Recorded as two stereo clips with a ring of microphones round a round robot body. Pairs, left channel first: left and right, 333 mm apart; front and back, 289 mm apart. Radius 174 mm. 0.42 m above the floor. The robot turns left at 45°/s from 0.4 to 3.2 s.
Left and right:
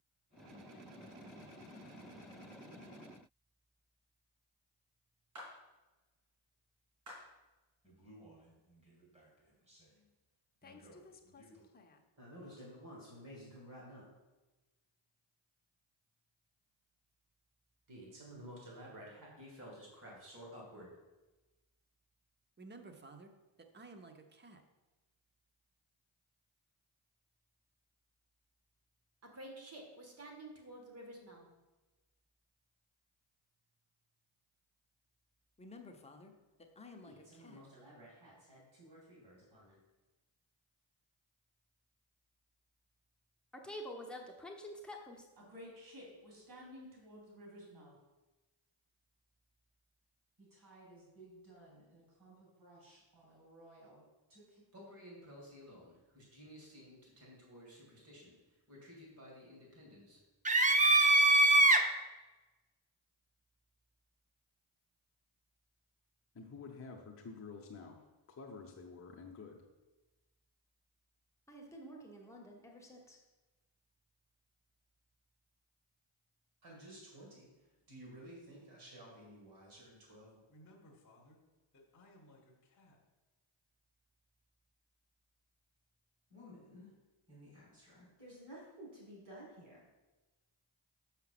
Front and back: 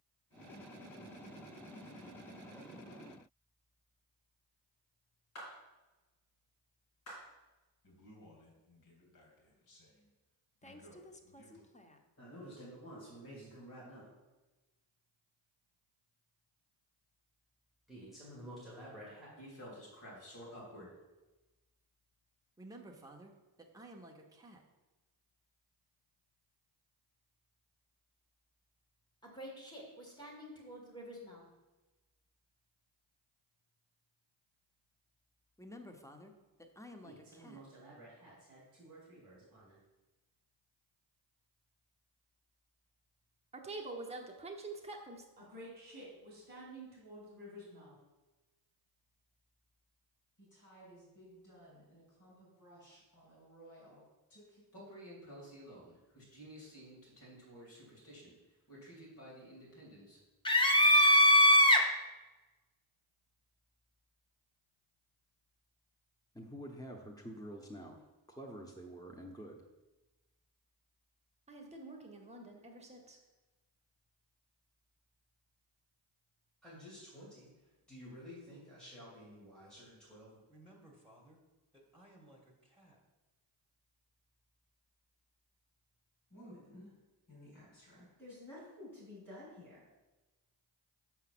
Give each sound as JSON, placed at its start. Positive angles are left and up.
{"t": 5.3, "sound": "a clap", "azimuth_deg": -45, "distance_m": 4.0}
{"t": 7.8, "sound": "a man speaking", "azimuth_deg": -20, "distance_m": 3.0}
{"t": 10.6, "sound": "a woman speaking", "azimuth_deg": 50, "distance_m": 0.9}
{"t": 12.2, "sound": "a man speaking", "azimuth_deg": -45, "distance_m": 2.5}
{"t": 17.9, "sound": "a man speaking", "azimuth_deg": -90, "distance_m": 1.9}
{"t": 19.4, "sound": "a man speaking", "azimuth_deg": -40, "distance_m": 3.0}
{"t": 22.6, "sound": "a man speaking", "azimuth_deg": -110, "distance_m": 0.8}
{"t": 29.2, "sound": "a woman speaking", "azimuth_deg": -70, "distance_m": 1.7}
{"t": 35.6, "sound": "a man speaking", "azimuth_deg": 60, "distance_m": 0.8}
{"t": 37.0, "sound": "a man speaking", "azimuth_deg": -105, "distance_m": 2.5}
{"t": 43.5, "sound": "a woman speaking", "azimuth_deg": 175, "distance_m": 1.1}
{"t": 45.4, "sound": "a woman speaking", "azimuth_deg": -115, "distance_m": 3.0}
{"t": 50.4, "sound": "a woman speaking", "azimuth_deg": -55, "distance_m": 5.0}
{"t": 54.7, "sound": "a man speaking", "azimuth_deg": -45, "distance_m": 3.0}
{"t": 60.5, "sound": "a scream", "azimuth_deg": -55, "distance_m": 0.8}
{"t": 66.3, "sound": "a man speaking", "azimuth_deg": 70, "distance_m": 0.9}
{"t": 71.5, "sound": "a woman speaking", "azimuth_deg": 160, "distance_m": 1.4}
{"t": 76.6, "sound": "a man speaking", "azimuth_deg": -85, "distance_m": 2.5}
{"t": 80.5, "sound": "a man speaking", "azimuth_deg": 85, "distance_m": 1.5}
{"t": 86.3, "sound": "a woman speaking", "azimuth_deg": -35, "distance_m": 4.5}
{"t": 88.2, "sound": "a woman speaking", "azimuth_deg": -85, "distance_m": 4.5}